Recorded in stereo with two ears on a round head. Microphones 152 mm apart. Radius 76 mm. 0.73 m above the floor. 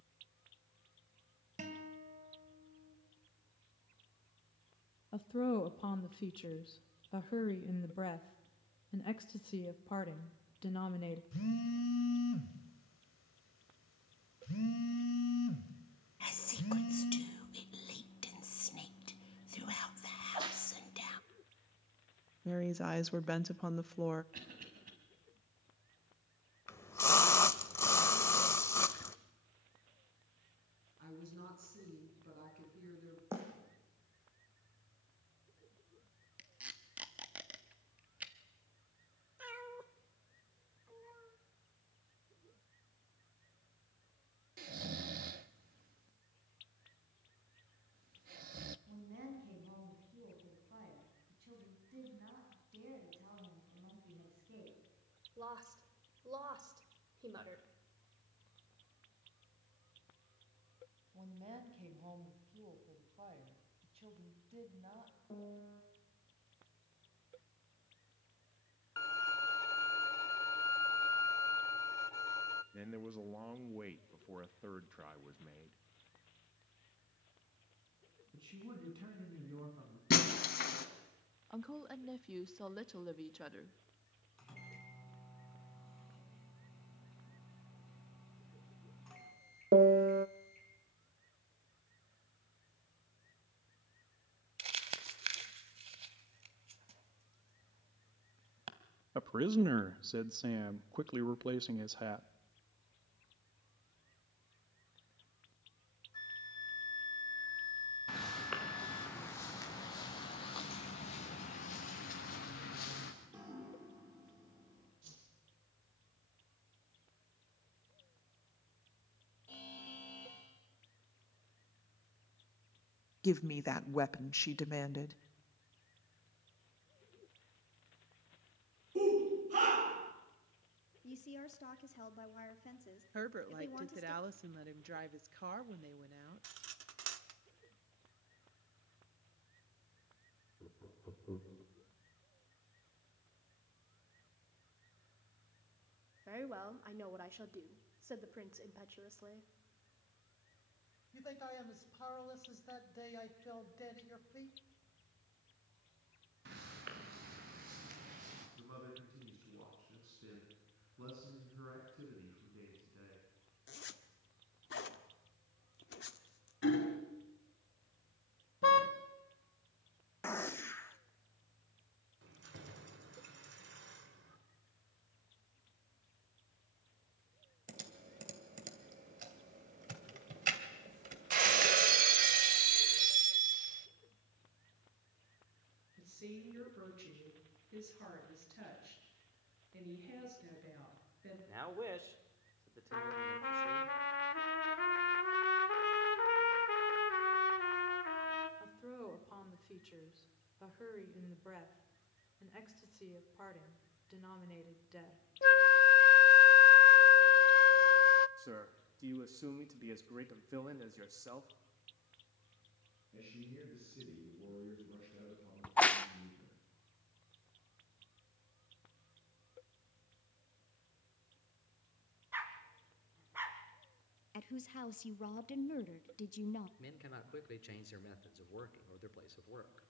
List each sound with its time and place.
1.6 s a guitar: 40° right (ahead or behind), 3.5 m
5.1 s a woman speaking: 30° left (ahead or behind), 1.0 m
11.3 s a phone buzzing: 85° left, 2 m
16.2 s whispering: 30° left (ahead or behind), 0.8 m
20.2 s a crack: 25° right (ahead or behind), 1.9 m
22.4 s a woman speaking: centre (ahead or behind), 0.6 m
24.3 s a cough: 50° right (ahead or behind), 5.5 m
26.7 s a splash: 15° left (ahead or behind), 0.9 m
31.0 s a woman speaking: 50° right (ahead or behind), 9.5 m
33.3 s a bird: 15° right (ahead or behind), 6 m
36.4 s tape being pulled: 10° right (ahead or behind), 1.6 m
39.4 s a cat meowing: 10° right (ahead or behind), 1.3 m
44.6 s snoring: 50° right (ahead or behind), 0.8 m
48.9 s a woman speaking: 55° right (ahead or behind), 6 m
55.4 s a woman speaking: 20° right (ahead or behind), 2.5 m
61.1 s a woman speaking: 35° right (ahead or behind), 4 m
65.3 s a piano: 20° left (ahead or behind), 7.5 m
69.0 s a violin: 15° left (ahead or behind), 0.7 m
72.7 s a man speaking: 5° right (ahead or behind), 0.8 m
78.3 s a man speaking: 25° right (ahead or behind), 6.5 m
80.1 s breaking glass: 55° left (ahead or behind), 2.5 m
81.5 s a woman speaking: 5° right (ahead or behind), 0.9 m
84.4 s a microwave: 5° left (ahead or behind), 7.5 m
89.7 s a piano: 50° right (ahead or behind), 0.6 m
94.6 s crumpling: 35° right (ahead or behind), 1.5 m
99.2 s a man speaking: 25° right (ahead or behind), 0.6 m
106.1 s a flute: 25° left (ahead or behind), 1.8 m
108.1 s footsteps: centre (ahead or behind), 5 m; by 113.1 s 55° left (ahead or behind), 5.5 m
113.2 s dripping: 20° right (ahead or behind), 9.5 m
115.0 s a whoosh: 75° right (ahead or behind), 6.5 m
119.5 s a buzzer: 10° left (ahead or behind), 9 m
123.2 s a woman speaking: 15° left (ahead or behind), 0.5 m
128.9 s a shout: 45° right (ahead or behind), 2.5 m
131.0 s a woman speaking: 40° left (ahead or behind), 1.9 m
133.1 s a woman speaking: 50° right (ahead or behind), 0.7 m
136.4 s cutlery clinking: 80° right, 1.2 m
140.6 s laughter: 10° left (ahead or behind), 1.8 m
146.3 s a woman speaking: 15° right (ahead or behind), 1.6 m
151.1 s a man speaking: 15° left (ahead or behind), 3.5 m
156.4 s footsteps: 65° right (ahead or behind), 6 m; by 158.5 s 45° right (ahead or behind), 6 m
158.6 s a man speaking: 85° right, 6.5 m
163.7 s a zipper: 65° left (ahead or behind), 1.6 m
166.6 s hammering: 75° left (ahead or behind), 3 m
168.6 s a car horn: 80° left, 2.5 m
170.2 s a gunshot: 15° left (ahead or behind), 0.8 m
172.2 s keys jangling: 70° right (ahead or behind), 2.5 m
177.7 s typing on a keyboard: 45° right (ahead or behind), 2.5 m
181.3 s breaking glass: 50° right (ahead or behind), 0.9 m
186.0 s a woman speaking: 60° right (ahead or behind), 10 m
191.5 s a man speaking: 15° right (ahead or behind), 2.5 m
192.9 s a trumpet: 60° left (ahead or behind), 2.5 m
198.6 s a woman speaking: centre (ahead or behind), 3 m
205.4 s a flute: 50° left (ahead or behind), 0.6 m
208.4 s a man speaking: 20° right (ahead or behind), 1.4 m
213.1 s a man speaking: 35° right (ahead or behind), 8.5 m
215.6 s a crack: 10° left (ahead or behind), 0.9 m
222.3 s a dog barking: 15° right (ahead or behind), 2.5 m
224.3 s a woman speaking: 45° left (ahead or behind), 0.9 m
226.8 s a man speaking: 60° left (ahead or behind), 2.5 m